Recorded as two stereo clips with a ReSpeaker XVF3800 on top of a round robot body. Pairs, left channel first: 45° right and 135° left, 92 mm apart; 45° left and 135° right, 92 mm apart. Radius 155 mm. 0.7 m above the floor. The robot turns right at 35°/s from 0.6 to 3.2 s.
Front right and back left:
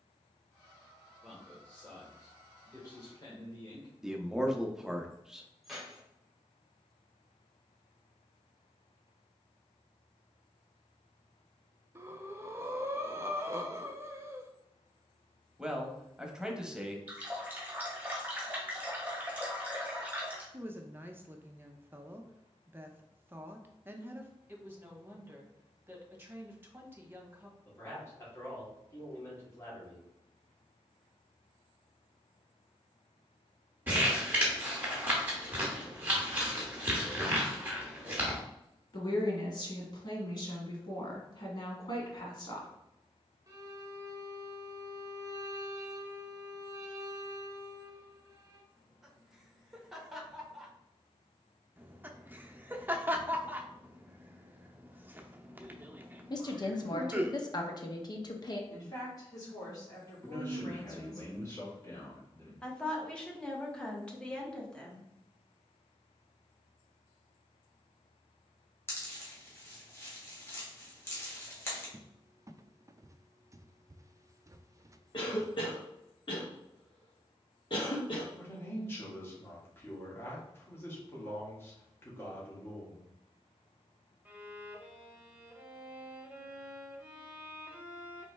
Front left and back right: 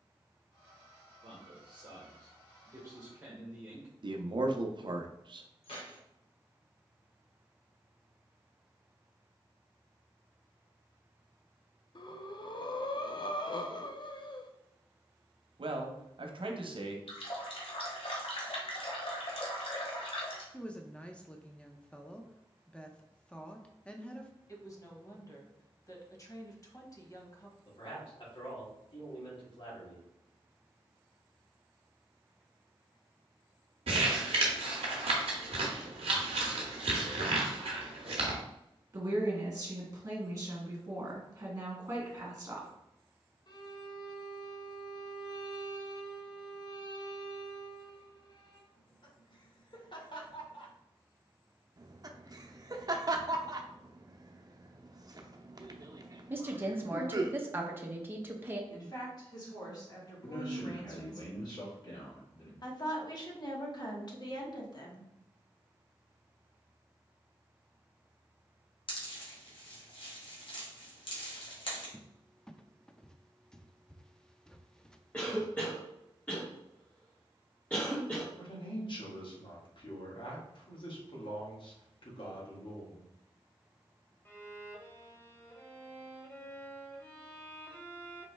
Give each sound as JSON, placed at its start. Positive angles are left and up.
{"t": 1.2, "sound": "a man speaking", "azimuth_deg": -140, "distance_m": 1.4}
{"t": 4.0, "sound": "a man speaking", "azimuth_deg": -140, "distance_m": 0.6}
{"t": 5.6, "sound": "keys jangling", "azimuth_deg": 45, "distance_m": 2.0}
{"t": 11.9, "sound": "breathing", "azimuth_deg": 75, "distance_m": 0.6}
{"t": 15.6, "sound": "a man speaking", "azimuth_deg": -145, "distance_m": 0.9}
{"t": 17.1, "sound": "a running tap", "azimuth_deg": 60, "distance_m": 1.3}
{"t": 20.5, "sound": "a woman speaking", "azimuth_deg": 105, "distance_m": 0.6}
{"t": 24.5, "sound": "a woman speaking", "azimuth_deg": 80, "distance_m": 1.4}
{"t": 27.6, "sound": "a man speaking", "azimuth_deg": 15, "distance_m": 1.9}
{"t": 33.9, "sound": "crumpling", "azimuth_deg": -155, "distance_m": 0.7}
{"t": 38.9, "sound": "a woman speaking", "azimuth_deg": -75, "distance_m": 1.7}
{"t": 43.5, "sound": "a violin", "azimuth_deg": 80, "distance_m": 0.9}
{"t": 48.7, "sound": "laughter", "azimuth_deg": 50, "distance_m": 1.5}
{"t": 51.8, "sound": "laughter", "azimuth_deg": -165, "distance_m": 0.8}
{"t": 56.3, "sound": "a woman speaking", "azimuth_deg": -75, "distance_m": 0.8}
{"t": 58.7, "sound": "a woman speaking", "azimuth_deg": 5, "distance_m": 2.5}
{"t": 60.2, "sound": "a man speaking", "azimuth_deg": 15, "distance_m": 2.5}
{"t": 62.6, "sound": "a woman speaking", "azimuth_deg": 30, "distance_m": 1.4}
{"t": 68.9, "sound": "a pop", "azimuth_deg": 20, "distance_m": 1.7}
{"t": 71.9, "sound": "a cupboard door", "azimuth_deg": 120, "distance_m": 0.5}
{"t": 75.1, "sound": "a cough", "azimuth_deg": -30, "distance_m": 1.2}
{"t": 78.3, "sound": "a man speaking", "azimuth_deg": 20, "distance_m": 1.6}
{"t": 84.2, "sound": "a violin", "azimuth_deg": 80, "distance_m": 1.2}